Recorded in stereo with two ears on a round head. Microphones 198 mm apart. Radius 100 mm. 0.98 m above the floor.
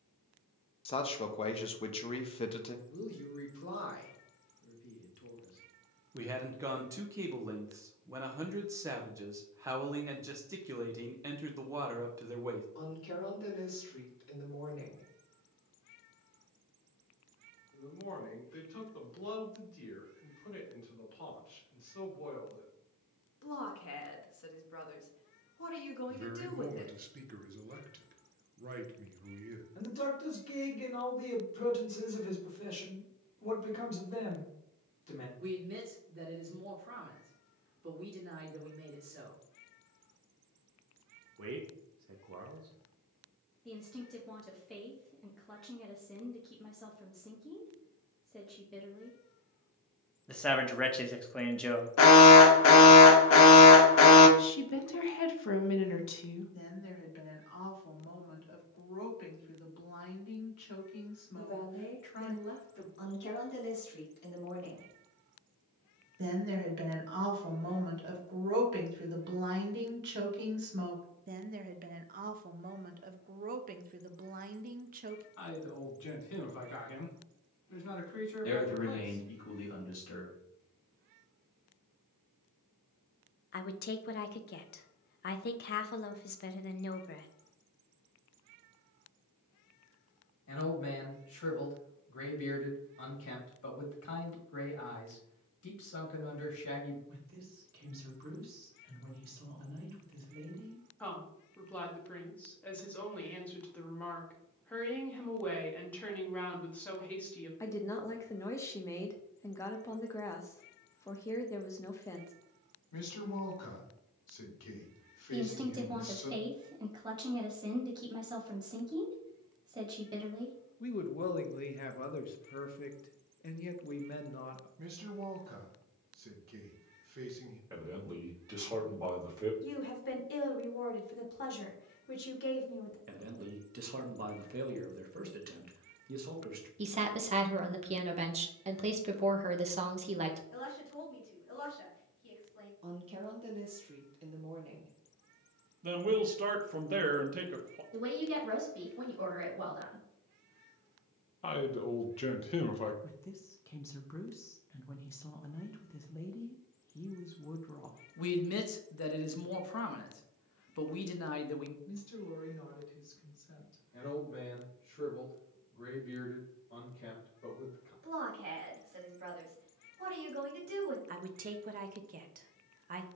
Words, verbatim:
Such loquacious witchery fitted him. "Will you reply?" repeated Torres. We hadn't gone two cable lengths when a hundred savages, howling and gesticulating, entered the water up to their waists. "On Carondelet Street in the morning." "In the morning they took the blood of the deer and put it into the paunch and so boiled it." "Blockhead," said his brothers. "What are you going to do with it?" "Very well, the speaker is elected. Write me who he is." "And the doctor's gig and all the appurtenances of his profession, what becomes of them?" demanded. "We admit that it is more prominent, but we denied that we made it so." "Wait," said Quarles. "The instinctive want of faith and clutching at a sin to keep myself from sinking," said she bitterly. "The savage wretches," exclaimed Joe. She bent her head for a minute or two. Then there had been an awful moment of groping through the blinding, choking smoke. The valet trying left the on Carondelet Street in the morning. Then there had been an awful moment of groping through the blinding, choking smoke. Then there had been an awful moment of groping through the blinding, choking... "I'd old gent him if I got him. There's not a creature..." Eric remained equally undisturbed. "I would take what I could get. I think half a loaf is better than no bread." An old man, shriveled, gray-bearded, unkempt, but with kind gray eyes, deep sunken under shaggy... "With this came Sir Bruce, and when he saw a knight with his lady..." "Ah," replied the prince, as his only answer to the remark, hurrying him away and turning round with so hasty a... "I did not like the noise she made, and got upon the grass, for here there was no fence." "Mister Walcott," said Kate. "The instinctive want of faith and clutching at a sin to keep myself from sinking," said she bitterly. "We would willingly have others perfect, and yet we men not..." "Mister Walcott," said Kate, facing him, evidently disheartened by the fail... "You have been ill rewarded for the pleasure which you gave me with..." Evidently disheartened by the failure of their first attempt, the assaulters... He sat beside her on the piano bench and placed before her the songs he liked. "Elisha told me to. Elisha," he explained. "On Carondelet Street in the morning." "Then we'll start from there and take a..." "The way you get roast beef when you order it well done." "I'd old gent him if I..." With this came Sir Bruce, and when he saw a knight with his lady, he was wood raw. We admit that it is more prominent, but we denied that we... Mister Lorry nodded his consent. An old man, shriveled, gray-bearded, unkempt, but with... "Blockhead," said his brothers. "What are you going to do with..." "I would take what I could get. I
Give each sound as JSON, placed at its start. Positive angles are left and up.
{"t": 0.8, "sound": "a man speaking", "side_deg": 25, "distance_m": 0.6}
{"t": 2.9, "sound": "a man speaking", "side_deg": 65, "distance_m": 1.3}
{"t": 6.1, "sound": "a man speaking", "side_deg": -15, "distance_m": 0.7}
{"t": 12.8, "sound": "a woman speaking", "side_deg": 70, "distance_m": 2.5}
{"t": 17.7, "sound": "a man speaking", "side_deg": 75, "distance_m": 1.9}
{"t": 23.4, "sound": "a woman speaking", "side_deg": 70, "distance_m": 1.1}
{"t": 26.1, "sound": "a man speaking", "side_deg": -40, "distance_m": 0.7}
{"t": 29.8, "sound": "a man speaking", "side_deg": 35, "distance_m": 2.0}
{"t": 35.4, "sound": "a man speaking", "side_deg": -50, "distance_m": 2.0}
{"t": 41.4, "sound": "a man speaking", "side_deg": -65, "distance_m": 0.6}
{"t": 43.6, "sound": "a woman speaking", "side_deg": 0, "distance_m": 0.8}
{"t": 50.3, "sound": "a man speaking", "side_deg": 5, "distance_m": 0.7}
{"t": 52.0, "sound": "an alarm", "side_deg": 70, "distance_m": 0.8}
{"t": 54.4, "sound": "a woman speaking", "side_deg": 60, "distance_m": 0.8}
{"t": 56.5, "sound": "a woman speaking", "side_deg": 80, "distance_m": 1.8}
{"t": 61.3, "sound": "a woman speaking", "side_deg": 55, "distance_m": 2.5}
{"t": 63.0, "sound": "a woman speaking", "side_deg": 50, "distance_m": 2.5}
{"t": 66.2, "sound": "a woman speaking", "side_deg": -50, "distance_m": 1.5}
{"t": 71.3, "sound": "a woman speaking", "side_deg": -40, "distance_m": 0.5}
{"t": 75.4, "sound": "a man speaking", "side_deg": 65, "distance_m": 1.7}
{"t": 78.4, "sound": "a man speaking", "side_deg": 70, "distance_m": 1.6}
{"t": 83.5, "sound": "a woman speaking", "side_deg": 45, "distance_m": 0.5}
{"t": 90.5, "sound": "a man speaking", "side_deg": 70, "distance_m": 1.9}
{"t": 97.1, "sound": "a woman speaking", "side_deg": -45, "distance_m": 2.0}
{"t": 101.0, "sound": "a woman speaking", "side_deg": 5, "distance_m": 1.3}
{"t": 107.6, "sound": "a woman speaking", "side_deg": 10, "distance_m": 0.6}
{"t": 112.9, "sound": "a man speaking", "side_deg": 80, "distance_m": 1.6}
{"t": 115.3, "sound": "a woman speaking", "side_deg": -20, "distance_m": 1.2}
{"t": 120.8, "sound": "a man speaking", "side_deg": 40, "distance_m": 0.6}
{"t": 124.8, "sound": "a man speaking", "side_deg": -45, "distance_m": 0.8}
{"t": 127.7, "sound": "a man speaking", "side_deg": -20, "distance_m": 1.9}
{"t": 129.6, "sound": "a woman speaking", "side_deg": 45, "distance_m": 1.2}
{"t": 133.1, "sound": "a man speaking", "side_deg": -40, "distance_m": 0.9}
{"t": 136.8, "sound": "a woman speaking", "side_deg": -30, "distance_m": 0.6}
{"t": 140.5, "sound": "a woman speaking", "side_deg": 65, "distance_m": 1.9}
{"t": 142.8, "sound": "a woman speaking", "side_deg": -25, "distance_m": 0.8}
{"t": 145.8, "sound": "a man speaking", "side_deg": -40, "distance_m": 0.7}
{"t": 147.9, "sound": "a woman speaking", "side_deg": -55, "distance_m": 1.7}
{"t": 151.4, "sound": "a man speaking", "side_deg": 25, "distance_m": 0.6}
{"t": 153.0, "sound": "a woman speaking", "side_deg": 10, "distance_m": 0.5}
{"t": 158.2, "sound": "a man speaking", "side_deg": 70, "distance_m": 0.7}
{"t": 161.8, "sound": "a woman speaking", "side_deg": 80, "distance_m": 2.0}
{"t": 163.9, "sound": "a man speaking", "side_deg": 45, "distance_m": 2.0}
{"t": 168.0, "sound": "a woman speaking", "side_deg": -50, "distance_m": 2.0}
{"t": 171.1, "sound": "a woman speaking", "side_deg": -40, "distance_m": 0.7}